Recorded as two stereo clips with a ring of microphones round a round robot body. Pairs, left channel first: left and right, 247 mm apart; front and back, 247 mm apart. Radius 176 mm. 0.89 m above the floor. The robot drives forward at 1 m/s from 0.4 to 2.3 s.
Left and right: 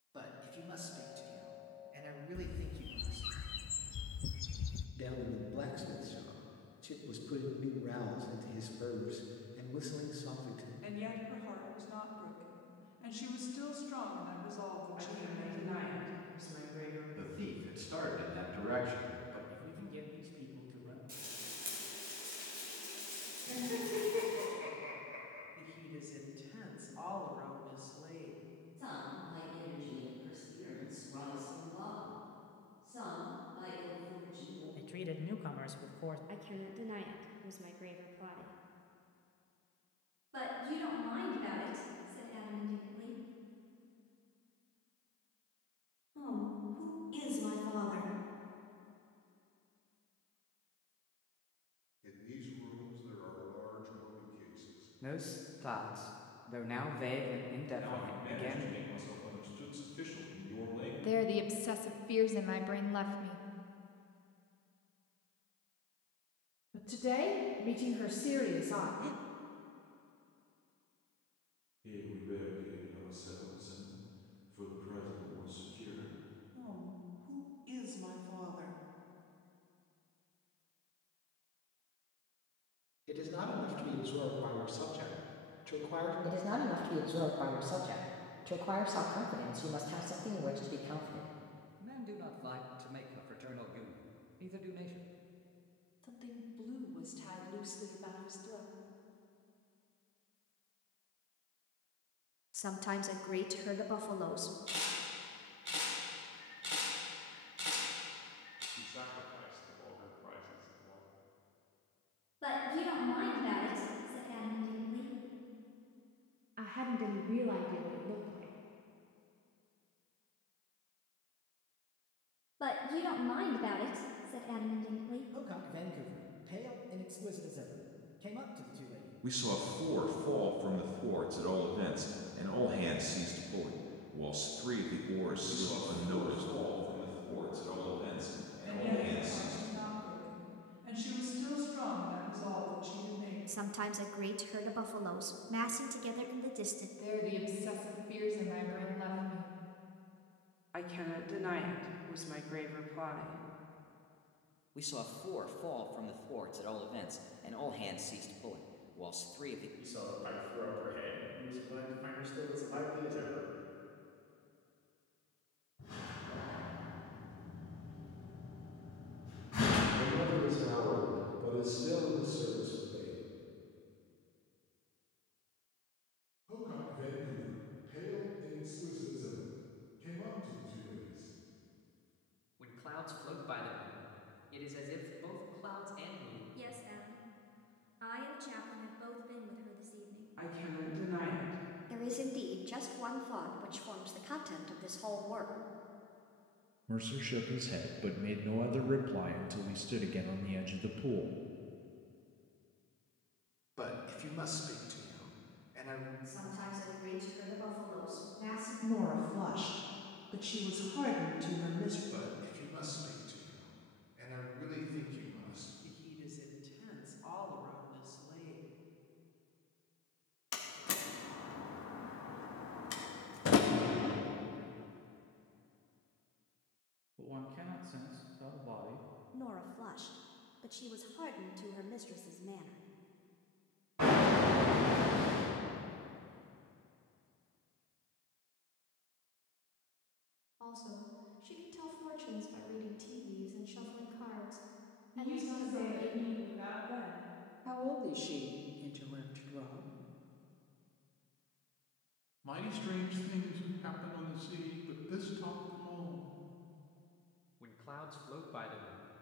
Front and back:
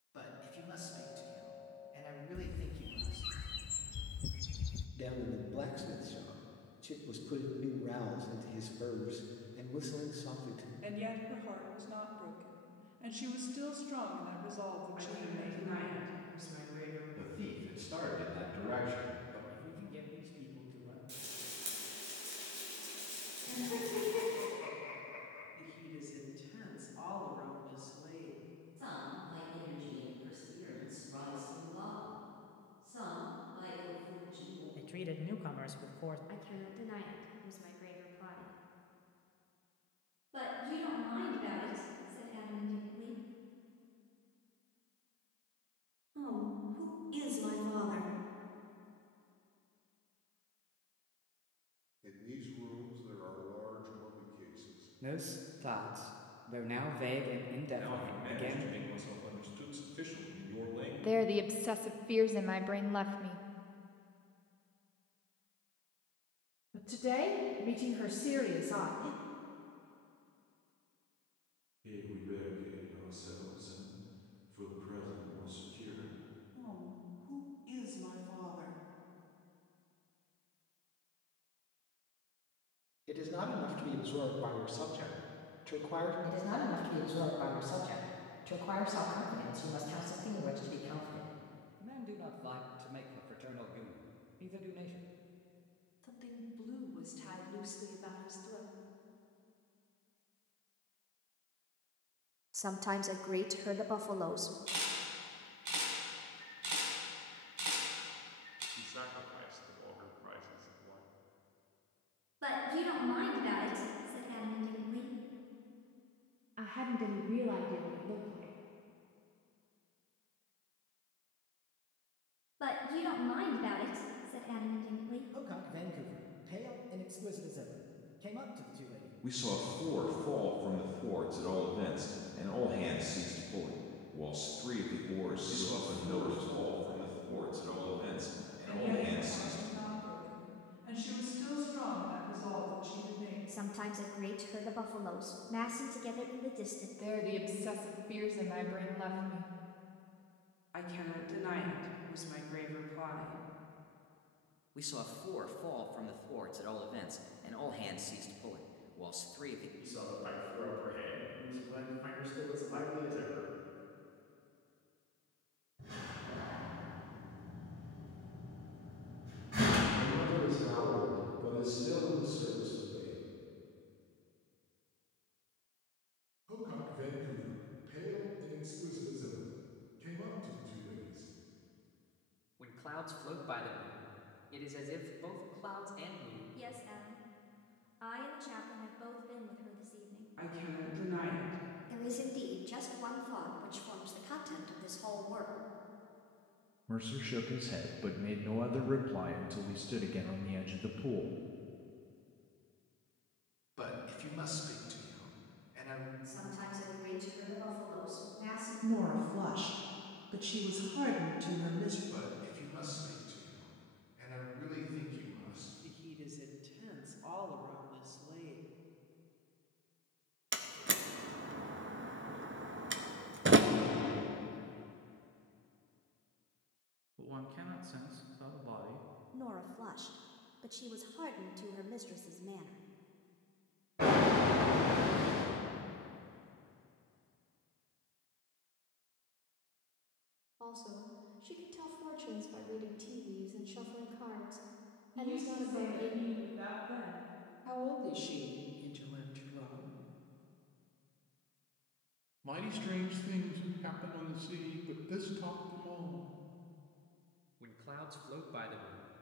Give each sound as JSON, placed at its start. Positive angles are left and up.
{"t": 0.1, "sound": "a man speaking", "azimuth_deg": -20, "distance_m": 2.0}
{"t": 2.4, "sound": "a bird", "azimuth_deg": 50, "distance_m": 0.6}
{"t": 5.0, "sound": "a man speaking", "azimuth_deg": 60, "distance_m": 2.0}
{"t": 10.8, "sound": "a woman speaking", "azimuth_deg": 120, "distance_m": 1.6}
{"t": 15.0, "sound": "a woman speaking", "azimuth_deg": -160, "distance_m": 4.0}
{"t": 17.2, "sound": "a man speaking", "azimuth_deg": -110, "distance_m": 1.9}
{"t": 19.5, "sound": "a man speaking", "azimuth_deg": -115, "distance_m": 1.5}
{"t": 21.1, "sound": "frying", "azimuth_deg": -140, "distance_m": 1.4}
{"t": 23.5, "sound": "laughter", "azimuth_deg": -45, "distance_m": 3.5}
{"t": 25.6, "sound": "a woman speaking", "azimuth_deg": -10, "distance_m": 3.0}
{"t": 28.8, "sound": "a woman speaking", "azimuth_deg": -160, "distance_m": 3.5}
{"t": 34.8, "sound": "a man speaking", "azimuth_deg": 45, "distance_m": 1.0}
{"t": 36.3, "sound": "a woman speaking", "azimuth_deg": -30, "distance_m": 0.8}
{"t": 40.3, "sound": "a woman speaking", "azimuth_deg": -110, "distance_m": 2.5}
{"t": 46.1, "sound": "a woman speaking", "azimuth_deg": 150, "distance_m": 3.0}
{"t": 52.0, "sound": "a man speaking", "azimuth_deg": 110, "distance_m": 1.8}
{"t": 55.0, "sound": "a man speaking", "azimuth_deg": 175, "distance_m": 0.7}
{"t": 57.8, "sound": "a man speaking", "azimuth_deg": 145, "distance_m": 2.0}
{"t": 61.0, "sound": "a woman speaking", "azimuth_deg": 95, "distance_m": 0.8}
{"t": 66.7, "sound": "a woman speaking", "azimuth_deg": 45, "distance_m": 1.3}
{"t": 69.0, "sound": "breathing", "azimuth_deg": -70, "distance_m": 0.6}
{"t": 71.8, "sound": "a man speaking", "azimuth_deg": -145, "distance_m": 4.0}
{"t": 76.5, "sound": "a woman speaking", "azimuth_deg": -55, "distance_m": 2.5}
{"t": 83.1, "sound": "a man speaking", "azimuth_deg": 70, "distance_m": 2.5}
{"t": 86.2, "sound": "a man speaking", "azimuth_deg": -15, "distance_m": 1.2}
{"t": 91.8, "sound": "a man speaking", "azimuth_deg": -125, "distance_m": 0.6}
{"t": 96.0, "sound": "a woman speaking", "azimuth_deg": 20, "distance_m": 2.5}
{"t": 102.5, "sound": "a woman speaking", "azimuth_deg": 105, "distance_m": 0.7}
{"t": 104.7, "sound": "a camera shutter", "azimuth_deg": -150, "distance_m": 1.3}
{"t": 108.8, "sound": "a man speaking", "azimuth_deg": 160, "distance_m": 1.3}
{"t": 112.4, "sound": "a woman speaking", "azimuth_deg": 165, "distance_m": 2.5}
{"t": 116.6, "sound": "a woman speaking", "azimuth_deg": -130, "distance_m": 0.6}
{"t": 122.6, "sound": "a woman speaking", "azimuth_deg": 20, "distance_m": 1.1}
{"t": 125.3, "sound": "a man speaking", "azimuth_deg": -130, "distance_m": 1.0}
{"t": 129.2, "sound": "a man speaking", "azimuth_deg": -90, "distance_m": 0.7}
{"t": 135.4, "sound": "a man speaking", "azimuth_deg": 170, "distance_m": 3.5}
{"t": 138.7, "sound": "a woman speaking", "azimuth_deg": -50, "distance_m": 4.0}
{"t": 143.5, "sound": "a woman speaking", "azimuth_deg": -85, "distance_m": 0.6}
{"t": 147.0, "sound": "a woman speaking", "azimuth_deg": 90, "distance_m": 2.0}
{"t": 150.7, "sound": "a woman speaking", "azimuth_deg": -5, "distance_m": 1.8}
{"t": 154.8, "sound": "a man speaking", "azimuth_deg": 25, "distance_m": 1.1}
{"t": 159.8, "sound": "a man speaking", "azimuth_deg": -45, "distance_m": 4.0}
{"t": 165.8, "sound": "a door slam", "azimuth_deg": 140, "distance_m": 2.5}
{"t": 169.9, "sound": "a man speaking", "azimuth_deg": -40, "distance_m": 3.0}
{"t": 176.5, "sound": "a man speaking", "azimuth_deg": 160, "distance_m": 2.5}
{"t": 182.6, "sound": "a man speaking", "azimuth_deg": 75, "distance_m": 2.0}
{"t": 186.6, "sound": "a woman speaking", "azimuth_deg": -90, "distance_m": 1.0}
{"t": 190.4, "sound": "a woman speaking", "azimuth_deg": -125, "distance_m": 2.5}
{"t": 191.9, "sound": "a woman speaking", "azimuth_deg": -5, "distance_m": 1.8}
{"t": 196.9, "sound": "a man speaking", "azimuth_deg": -100, "distance_m": 0.5}
{"t": 203.8, "sound": "a man speaking", "azimuth_deg": 10, "distance_m": 2.0}
{"t": 206.2, "sound": "a woman speaking", "azimuth_deg": -140, "distance_m": 4.0}
{"t": 208.8, "sound": "a woman speaking", "azimuth_deg": 180, "distance_m": 1.1}
{"t": 212.1, "sound": "a man speaking", "azimuth_deg": -45, "distance_m": 3.5}
{"t": 215.8, "sound": "a woman speaking", "azimuth_deg": 115, "distance_m": 1.5}
{"t": 220.5, "sound": "a door slam", "azimuth_deg": 135, "distance_m": 0.7}
{"t": 227.2, "sound": "a man speaking", "azimuth_deg": -150, "distance_m": 0.5}
{"t": 229.3, "sound": "a woman speaking", "azimuth_deg": 135, "distance_m": 0.7}
{"t": 234.0, "sound": "an explosion", "azimuth_deg": -115, "distance_m": 3.5}
{"t": 240.6, "sound": "a woman speaking", "azimuth_deg": 110, "distance_m": 2.5}
{"t": 245.2, "sound": "a woman speaking", "azimuth_deg": -155, "distance_m": 1.1}
{"t": 247.7, "sound": "a woman speaking", "azimuth_deg": -10, "distance_m": 2.0}
{"t": 252.4, "sound": "a man speaking", "azimuth_deg": 125, "distance_m": 1.5}
{"t": 257.6, "sound": "a man speaking", "azimuth_deg": 175, "distance_m": 0.8}